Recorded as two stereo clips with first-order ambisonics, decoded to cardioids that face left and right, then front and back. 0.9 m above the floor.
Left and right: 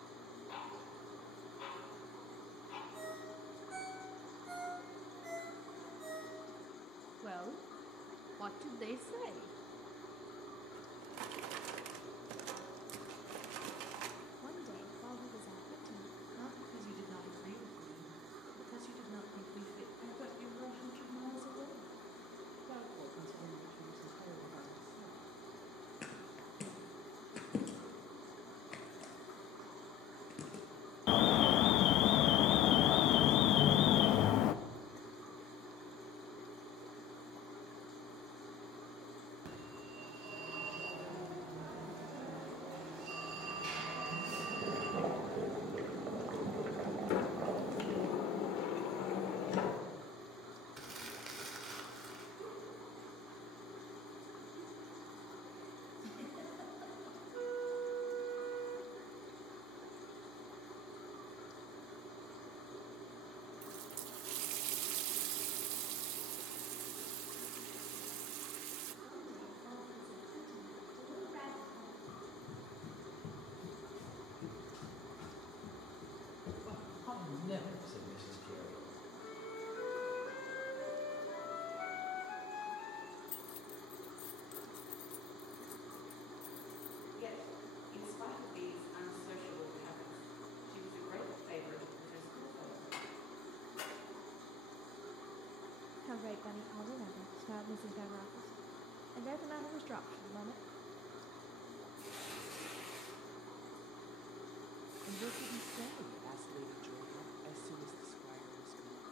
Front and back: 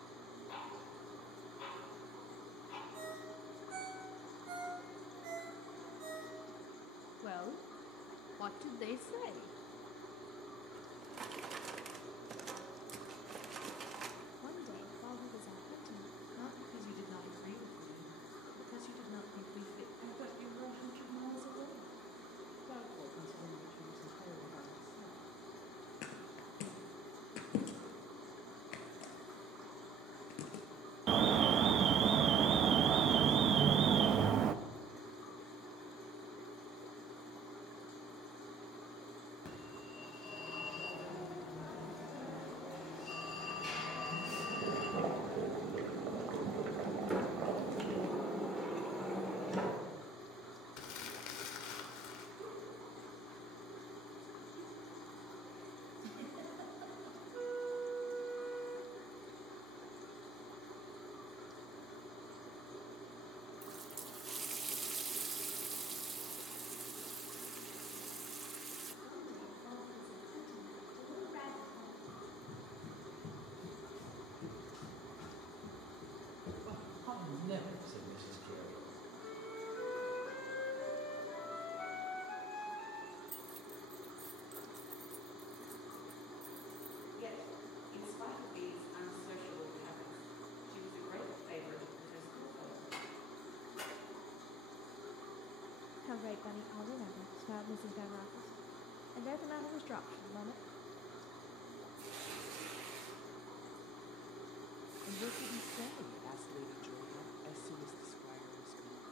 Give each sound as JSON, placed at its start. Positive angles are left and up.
{"t": 0.5, "sound": "ticking", "azimuth_deg": 45, "distance_m": 6.5}
{"t": 2.9, "sound": "a ringtone", "azimuth_deg": -160, "distance_m": 5.5}
{"t": 7.2, "sound": "a woman speaking", "azimuth_deg": -15, "distance_m": 0.9}
{"t": 10.8, "sound": "a drawer", "azimuth_deg": -115, "distance_m": 0.7}
{"t": 14.4, "sound": "a woman speaking", "azimuth_deg": 10, "distance_m": 0.9}
{"t": 16.4, "sound": "a woman speaking", "azimuth_deg": -30, "distance_m": 1.6}
{"t": 20.0, "sound": "a woman speaking", "azimuth_deg": 170, "distance_m": 2.0}
{"t": 22.7, "sound": "a woman speaking", "azimuth_deg": -70, "distance_m": 1.0}
{"t": 26.0, "sound": "a thud", "azimuth_deg": 20, "distance_m": 2.0}
{"t": 31.1, "sound": "an alarm", "azimuth_deg": 125, "distance_m": 0.6}
{"t": 39.5, "sound": "a phone ringing", "azimuth_deg": -70, "distance_m": 4.0}
{"t": 44.5, "sound": "boiling", "azimuth_deg": -140, "distance_m": 2.5}
{"t": 47.1, "sound": "a sliding door", "azimuth_deg": 95, "distance_m": 1.8}
{"t": 50.8, "sound": "crumpling", "azimuth_deg": -25, "distance_m": 2.0}
{"t": 52.4, "sound": "a giggle", "azimuth_deg": -120, "distance_m": 8.0}
{"t": 56.0, "sound": "a giggle", "azimuth_deg": 180, "distance_m": 3.5}
{"t": 57.3, "sound": "a flute", "azimuth_deg": -115, "distance_m": 0.9}
{"t": 63.6, "sound": "a running tap", "azimuth_deg": -105, "distance_m": 0.5}
{"t": 69.0, "sound": "a woman speaking", "azimuth_deg": -20, "distance_m": 3.0}
{"t": 72.1, "sound": "running footsteps", "azimuth_deg": 65, "distance_m": 6.5}
{"t": 76.7, "sound": "a man speaking", "azimuth_deg": 165, "distance_m": 4.0}
{"t": 79.2, "sound": "a flute", "azimuth_deg": 65, "distance_m": 4.5}
{"t": 83.3, "sound": "keys jangling", "azimuth_deg": 105, "distance_m": 0.8}
{"t": 87.2, "sound": "a woman speaking", "azimuth_deg": 45, "distance_m": 7.0}
{"t": 92.9, "sound": "a clap", "azimuth_deg": 80, "distance_m": 7.0}
{"t": 96.0, "sound": "a woman speaking", "azimuth_deg": -30, "distance_m": 0.5}
{"t": 102.0, "sound": "tearing paper", "azimuth_deg": 180, "distance_m": 3.5}
{"t": 105.0, "sound": "a woman speaking", "azimuth_deg": -45, "distance_m": 0.7}